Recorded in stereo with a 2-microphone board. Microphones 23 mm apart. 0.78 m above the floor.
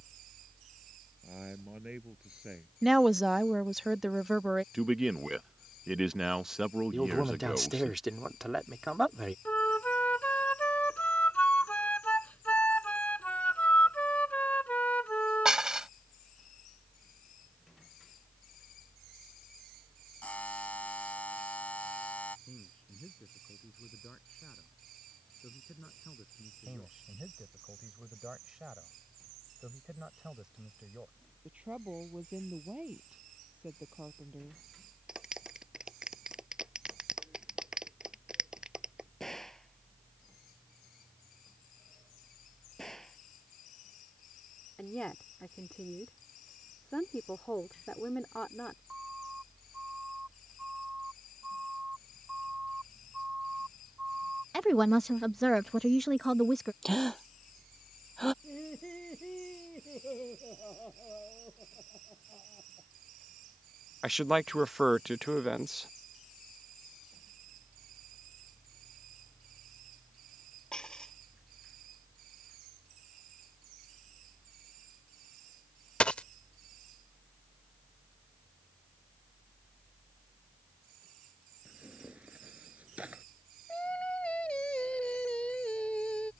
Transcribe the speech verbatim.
I'm unable to say. Now was I where was heard the reverberation. To begin with, it is now several the years ago. The old woman downstairs didn't want to let me come up very... Hamish and his difficulties were the dark shadow, though he could not tell this to Mister York. Hamish and his difficulties were the dark shadow, though he could not tell this to Mister York. The trouble was in the weight, said the carpenter. And yet, I continued, some people hold that women ought not... Everyone must have observed what are usually called the whisker. I should like to refer to two events.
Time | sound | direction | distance
1.2 | a man speaking | 40° right (ahead or behind) | ?
2.8 | a woman speaking | 15° right (ahead or behind) | ?
4.7 | a man speaking | 20° right (ahead or behind) | ?
6.9 | a man speaking | 10° right (ahead or behind) | ?
9.4 | a flute | 80° left | ?
15.4 | dishes clattering | 20° right (ahead or behind) | ?
20.2 | a buzzer | 80° left | ?
22.5 | a man speaking | 55° left (ahead or behind) | ?
26.6 | a man speaking | 25° right (ahead or behind) | ?
31.4 | a woman speaking | 50° right (ahead or behind) | ?
35.1 | a clap | 30° right (ahead or behind) | ?
39.2 | a gunshot | 20° left (ahead or behind) | ?
44.8 | a woman speaking | 45° left (ahead or behind) | ?
48.9 | a siren | 60° right (ahead or behind) | ?
54.5 | a woman speaking | 10° left (ahead or behind) | ?
56.8 | a gasp | 10° left (ahead or behind) | ?
58.4 | laughter | 35° left (ahead or behind) | ?
64.0 | a man speaking | 10° right (ahead or behind) | ?
70.7 | dishes clattering | 30° left (ahead or behind) | ?
76.0 | a dropped coin | 55° left (ahead or behind) | ?
81.7 | tearing paper | 60° right (ahead or behind) | ?
83.7 | singing | 50° left (ahead or behind) | ?